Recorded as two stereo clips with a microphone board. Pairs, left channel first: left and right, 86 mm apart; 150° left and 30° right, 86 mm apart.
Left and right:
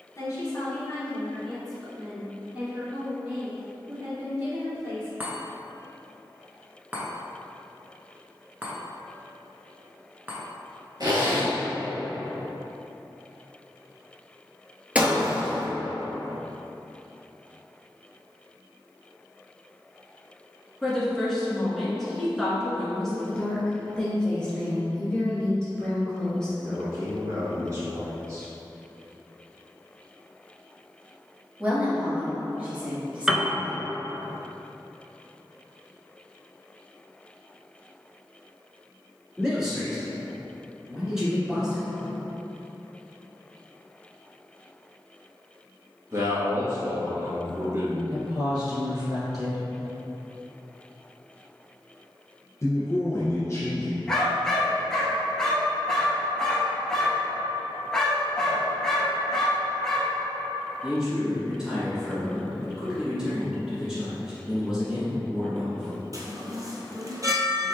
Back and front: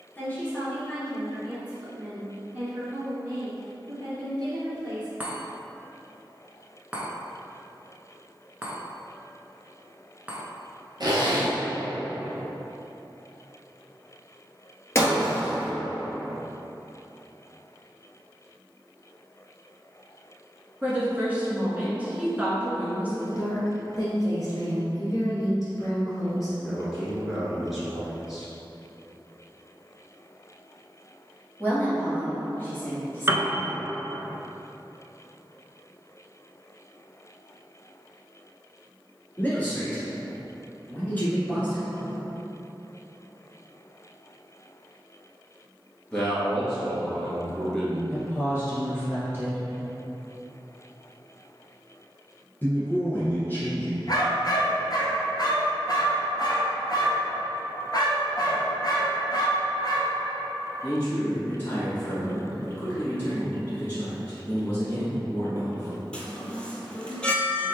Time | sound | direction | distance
0.1 | a woman speaking | 95° left | 1.4 m
5.2 | a chime | 65° right | 0.8 m
11.0 | a zipper | 55° right | 1.3 m
14.9 | breaking glass | 160° right | 1.1 m
20.8 | a woman speaking | 10° left | 1.1 m
23.3 | a woman speaking | 165° left | 1.6 m
26.6 | a man speaking | 115° right | 1.5 m
31.6 | a woman speaking | 155° right | 1.9 m
33.3 | a piano | 15° right | 0.6 m
39.4 | a man speaking | 165° right | 1.8 m
46.1 | a man speaking | 130° right | 1.4 m
48.1 | a woman speaking | 85° right | 1.9 m
52.6 | a man speaking | 100° left | 1.6 m
54.1 | a dog barking | 170° left | 1.0 m
60.8 | a man speaking | 165° right | 1.2 m
66.1 | a chime | 135° right | 0.6 m